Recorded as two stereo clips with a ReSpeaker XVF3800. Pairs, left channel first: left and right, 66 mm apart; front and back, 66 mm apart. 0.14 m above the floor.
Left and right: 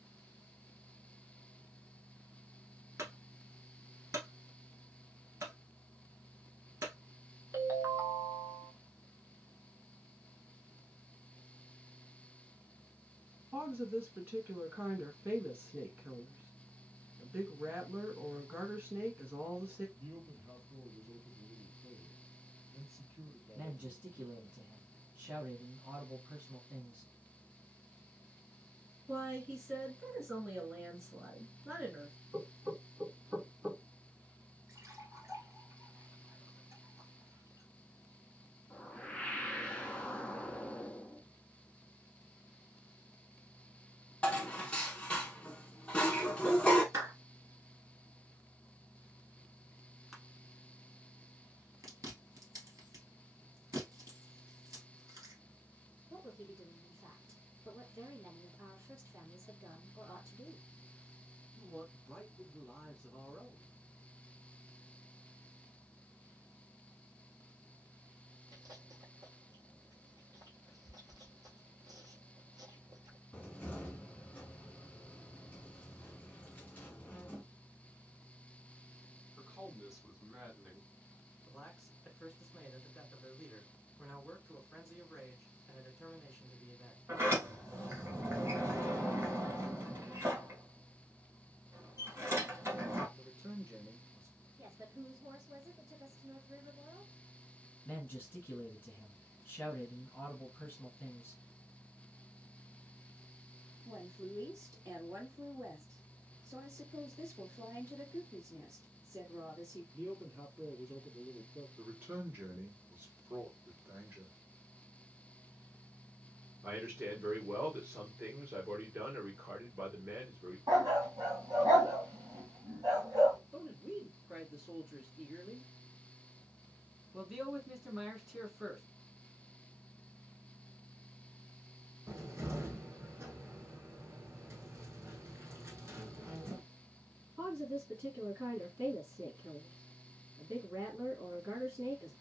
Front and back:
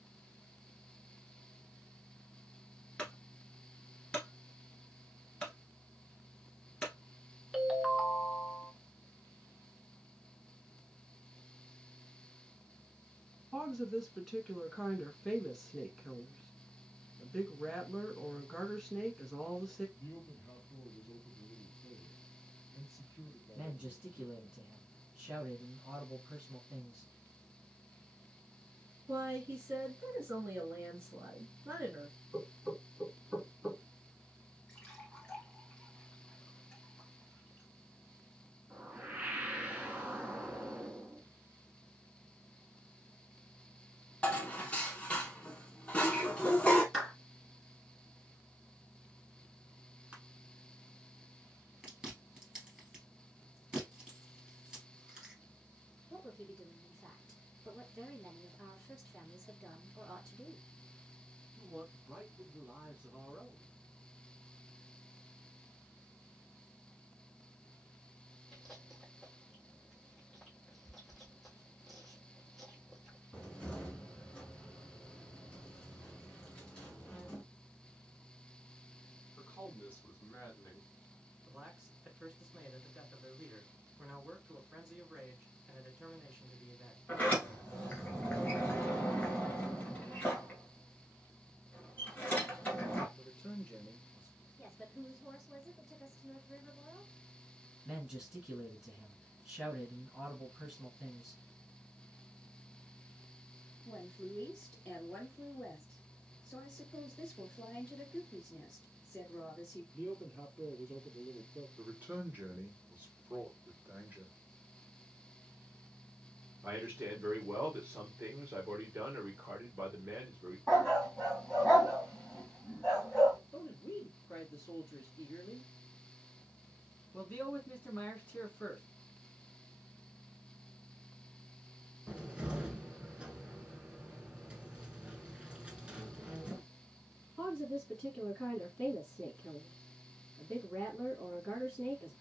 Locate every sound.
3.0 s a clunk: 75° right, 1.2 m
7.5 s a ringtone: 100° right, 0.6 m
13.5 s a woman speaking: 85° right, 1.2 m
20.0 s a man speaking: 80° right, 2.5 m
23.6 s a man speaking: 120° right, 1.4 m
29.1 s a woman speaking: 170° right, 1.6 m
32.3 s knocking: 100° right, 1.5 m
34.7 s a splash: 70° right, 1.7 m
38.7 s a whoosh: 140° left, 0.7 m
44.2 s dishes clattering: 40° left, 0.8 m
46.9 s a clap: 95° right, 1.6 m
50.1 s crushing: 175° left, 1.0 m
51.8 s chewing: 100° right, 1.8 m
56.1 s a woman speaking: 80° right, 2 m
61.5 s a man speaking: 155° left, 1.2 m
68.5 s chewing: 90° right, 1.2 m
73.3 s a cupboard door: 60° left, 1.7 m
79.4 s a man speaking: 5° right, 1.9 m
81.5 s a man speaking: 145° left, 1.7 m
87.1 s a sliding door: 60° right, 1.6 m
93.2 s a man speaking: 65° right, 2 m
94.6 s a woman speaking: 85° right, 2.5 m
97.8 s a man speaking: 105° left, 1.7 m
103.8 s a woman speaking: 75° right, 1.9 m
109.9 s a man speaking: 80° right, 1.8 m
111.8 s a man speaking: 130° right, 1.5 m
116.6 s a man speaking: 135° right, 1.6 m
120.7 s a dog barking: 80° right, 1.9 m
123.5 s a woman speaking: 30° right, 1.3 m
127.1 s a man speaking: 10° right, 1.1 m
132.1 s a cupboard door: 115° right, 0.7 m
137.4 s a woman speaking: 85° right, 1.5 m